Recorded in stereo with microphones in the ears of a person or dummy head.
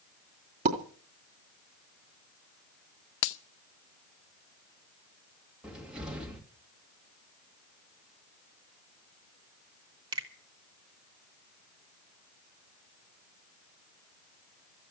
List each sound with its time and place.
0.7 s a pop: 45° right (ahead or behind), 2.5 m
3.2 s a finger snap: 65° left (ahead or behind), 0.7 m
5.6 s a cupboard door: 10° right (ahead or behind), 2.5 m
10.1 s a finger snap: 25° right (ahead or behind), 2 m